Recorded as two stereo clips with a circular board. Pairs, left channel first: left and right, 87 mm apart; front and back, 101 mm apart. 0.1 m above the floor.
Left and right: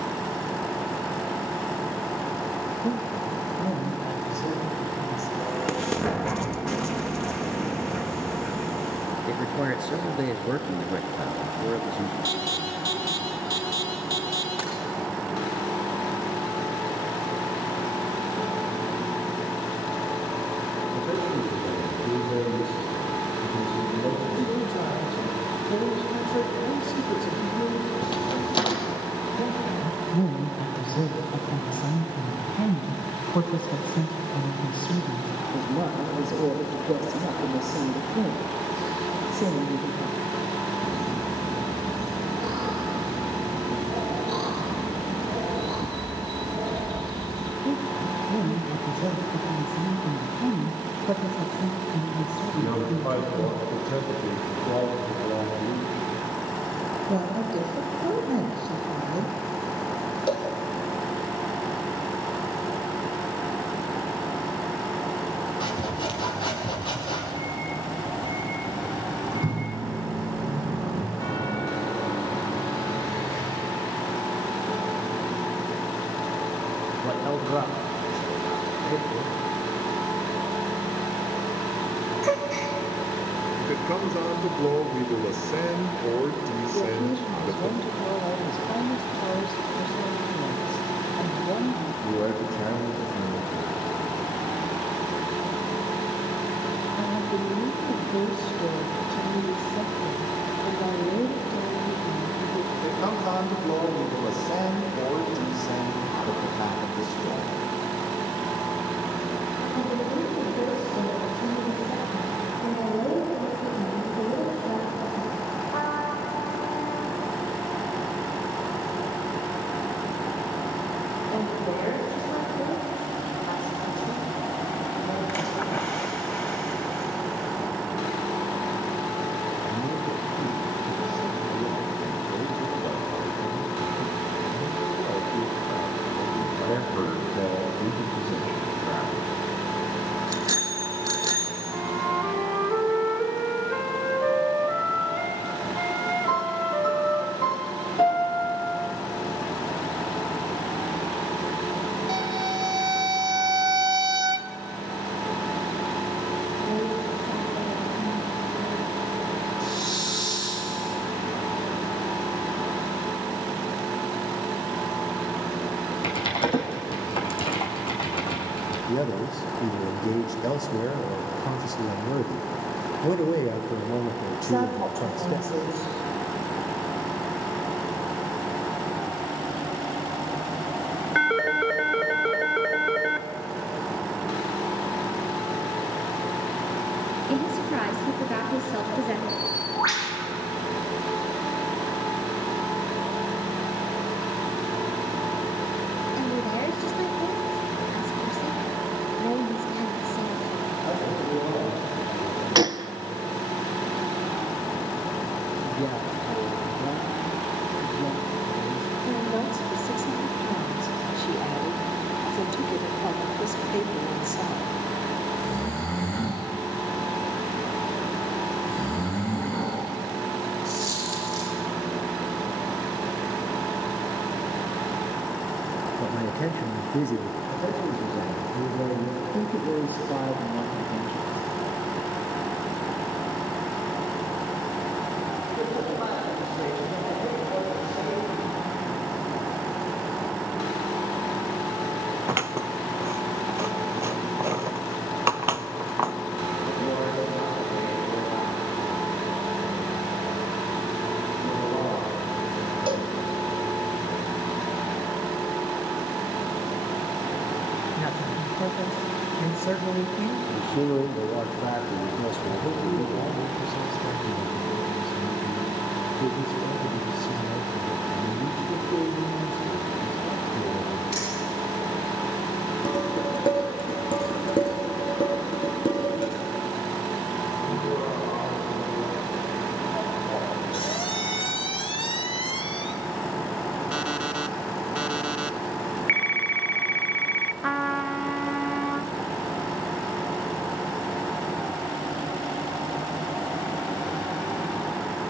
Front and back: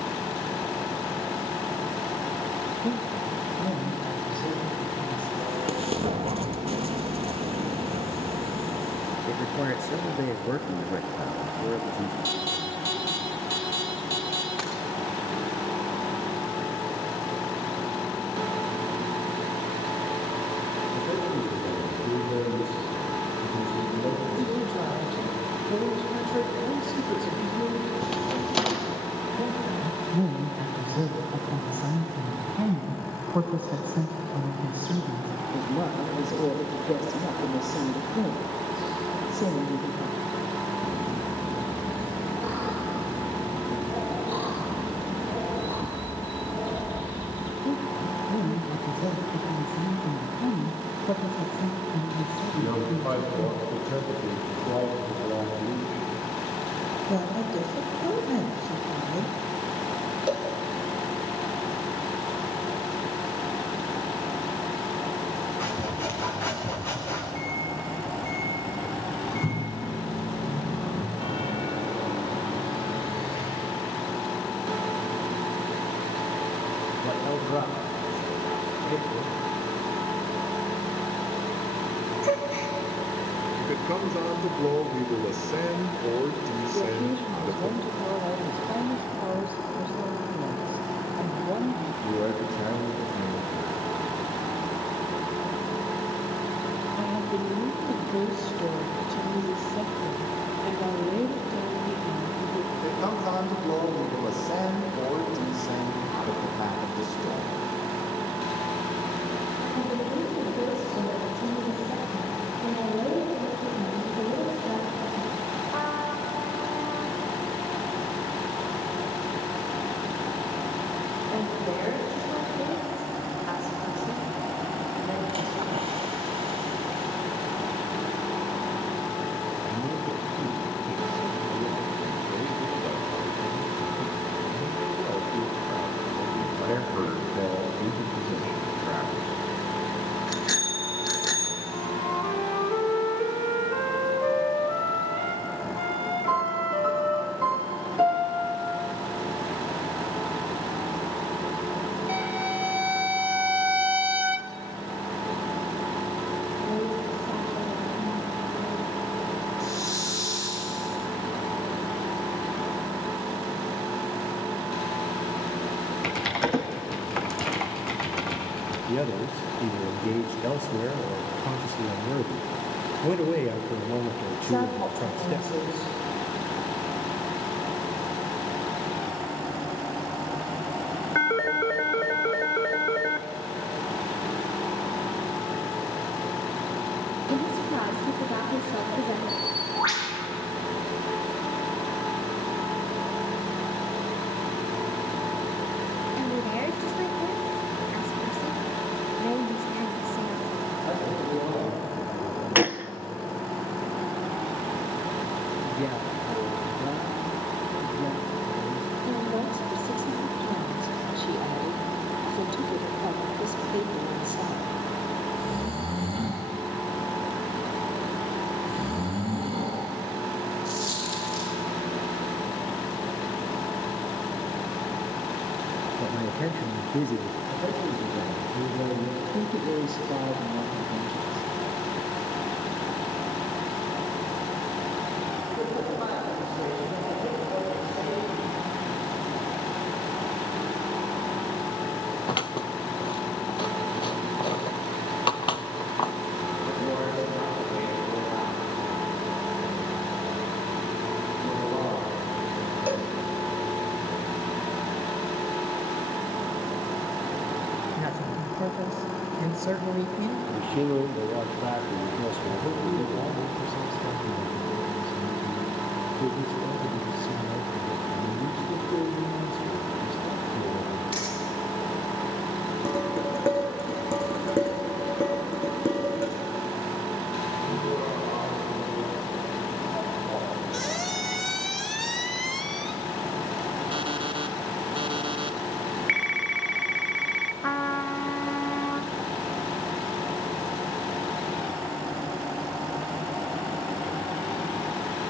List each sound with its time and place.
2.8 s a woman speaking: 30° left, 3.5 m; by 5.3 s 35° left, 6 m
5.4 s an explosion: 175° left, 1.3 m
9.3 s a man speaking: 25° right, 1.4 m
12.2 s an alarm: 50° right, 5 m
14.6 s breaking glass: 85° left, 9 m
20.9 s a man speaking: 10° left, 7 m
24.3 s a man speaking: 85° left, 4.5 m
28.0 s a crack: 85° left, 3 m
29.4 s a woman speaking: 105° left, 5.5 m
35.5 s a woman speaking: 45° right, 2.5 m
40.8 s laughter: 65° right, 1.7 m
47.6 s a woman speaking: 10° right, 2.5 m
52.5 s a man speaking: 55° left, 7 m
57.1 s a woman speaking: 55° right, 5.5 m
60.3 s a cowbell: 100° left, 2.5 m
65.6 s sawing: 65° left, 5 m
67.3 s a microwave: 55° right, 4 m
71.1 s a chime: 35° left, 6.5 m
77.0 s a man speaking: 5° right, 4 m
82.2 s a gasp: straight ahead, 3 m
83.6 s a man speaking: 135° right, 1.7 m
86.7 s a woman speaking: 110° left, 2.5 m
92.0 s a man speaking: 45° left, 5 m
97.0 s a woman speaking: 85° left, 3 m
102.7 s a man speaking: 50° left, 5 m
109.6 s a woman speaking: 60° left, 7 m
115.7 s a trumpet: 70° left, 4.5 m
121.3 s a woman speaking: 65° left, 8 m
125.3 s a splash: 150° left, 4.5 m
129.6 s a man speaking: 75° left, 2.5 m
136.3 s a man speaking: 80° left, 7 m
140.3 s a bicycle bell: 45° right, 2.5 m
141.7 s a flute: 10° right, 4.5 m
146.3 s a piano: 105° left, 4 m
152.1 s a violin: 110° right, 0.6 m
156.6 s a woman speaking: 45° right, 3.5 m
159.6 s a hiss: 55° left, 4.5 m
166.0 s typing on a keyboard: 85° left, 3 m
168.9 s a man speaking: 65° left, 2 m
174.4 s a woman speaking: 30° right, 5 m
181.2 s a phone ringing: 10° right, 1.0 m
187.3 s a woman speaking: 5° right, 2 m
189.3 s a bird: 45° left, 4.5 m
196.2 s a woman speaking: 60° left, 1.8 m
200.8 s a man speaking: 40° left, 8.5 m
202.6 s a gunshot: 115° right, 0.7 m
205.6 s a man speaking: 110° left, 2.0 m
209.0 s a woman speaking: 150° left, 3.5 m
215.4 s snoring: 155° left, 5.5 m
220.7 s a dropped coin: 35° right, 10 m
226.0 s a man speaking: 55° left, 1.2 m
227.5 s a man speaking: 55° left, 6.5 m
229.2 s a woman speaking: 155° left, 2 m
235.4 s a man speaking: 25° left, 9.5 m
242.3 s scissors: 30° right, 0.6 m
246.7 s a man speaking: 75° left, 10 m
252.9 s a cowbell: 105° right, 1.5 m
258.0 s a man speaking: 135° left, 1.8 m
260.5 s a man speaking: 110° left, 2.5 m
262.5 s a man speaking: 75° left, 4 m
268.1 s a man speaking: 20° left, 3.5 m
271.1 s keys jangling: 35° right, 9 m
272.9 s dishes clattering: 65° left, 5.5 m
277.5 s laughter: 45° left, 5.5 m
280.7 s a squeak: 85° left, 2 m
283.9 s an alarm clock: 165° right, 1.2 m
286.1 s a phone ringing: 105° left, 0.7 m
287.6 s a trumpet: 5° right, 0.7 m